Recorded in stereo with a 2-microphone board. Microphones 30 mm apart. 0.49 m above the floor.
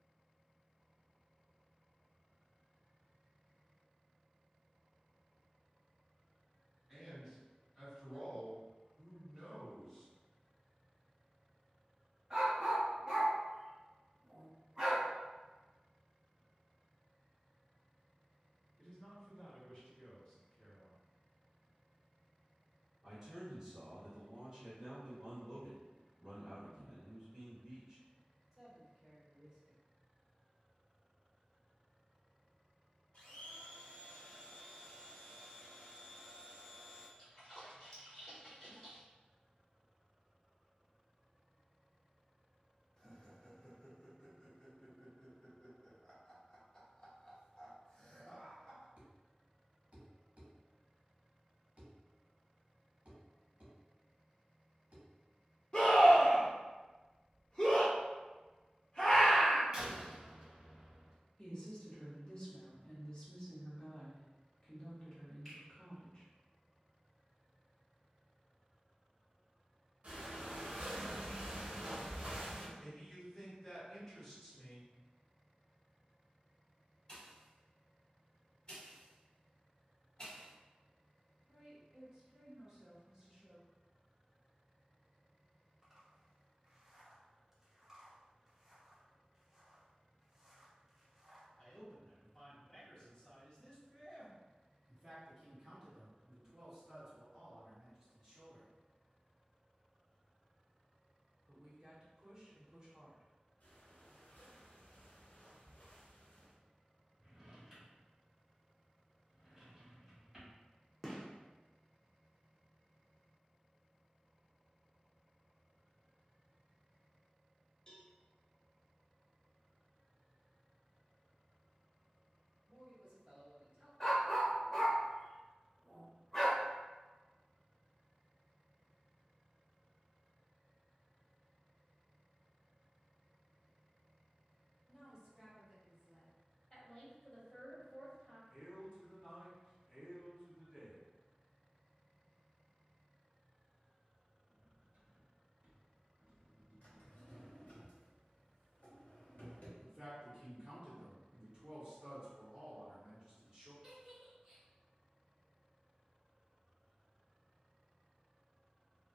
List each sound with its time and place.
6.9 s a man speaking: 5° right (ahead or behind), 1.1 m
12.3 s a dog barking: 15° right (ahead or behind), 1.5 m
18.8 s a man speaking: 45° left (ahead or behind), 1.8 m
23.0 s a man speaking: 5° right (ahead or behind), 1.4 m
28.5 s a man speaking: 15° right (ahead or behind), 1.6 m
33.1 s a blender: 45° left (ahead or behind), 1.1 m
37.2 s a splash: 10° left (ahead or behind), 1.1 m
43.0 s laughter: 25° left (ahead or behind), 0.7 m
49.0 s a thud: 60° right (ahead or behind), 0.8 m
55.7 s a scream: 35° left (ahead or behind), 0.9 m
59.7 s a door slam: 20° right (ahead or behind), 1.6 m
61.4 s a woman speaking: 35° left (ahead or behind), 0.9 m
65.5 s a finger snap: 10° right (ahead or behind), 1.6 m
70.0 s breathing: 40° right (ahead or behind), 1.0 m
72.8 s a man speaking: 15° left (ahead or behind), 1.1 m
77.1 s a pop: 35° left (ahead or behind), 1.6 m
81.5 s a woman speaking: 20° right (ahead or behind), 1.8 m
85.8 s a zipper: 15° right (ahead or behind), 0.7 m
91.6 s a man speaking: 25° left (ahead or behind), 0.7 m
94.9 s a man speaking: 10° right (ahead or behind), 1.8 m
101.5 s a woman speaking: 25° right (ahead or behind), 0.9 m
103.6 s breathing: 65° left (ahead or behind), 1.3 m
107.2 s a drawer: 15° right (ahead or behind), 1.5 m
111.0 s a gunshot: 15° left (ahead or behind), 0.5 m
117.9 s a cowbell: 20° left (ahead or behind), 0.5 m
122.7 s a man speaking: 40° right (ahead or behind), 0.9 m
124.0 s a dog barking: 15° left (ahead or behind), 0.6 m
134.9 s a woman speaking: 20° right (ahead or behind), 1.5 m
136.7 s a woman speaking: 35° left (ahead or behind), 1.6 m
138.5 s a man speaking: 35° left (ahead or behind), 1.6 m
144.5 s cutlery clinking: 55° right (ahead or behind), 0.8 m
146.8 s a drawer: 55° left (ahead or behind), 0.8 m
149.8 s a man speaking: 25° right (ahead or behind), 1.2 m
153.8 s a giggle: 15° right (ahead or behind), 1.0 m